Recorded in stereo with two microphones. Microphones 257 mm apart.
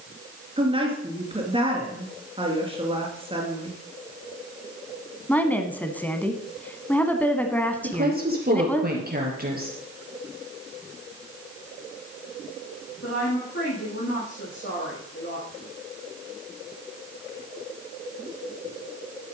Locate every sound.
0.6 s a woman speaking: 20° right (ahead or behind), 3 m
5.3 s a woman speaking: 5° left (ahead or behind), 1.3 m
7.8 s a woman speaking: 35° right (ahead or behind), 4 m
13.0 s a woman speaking: 55° left (ahead or behind), 6 m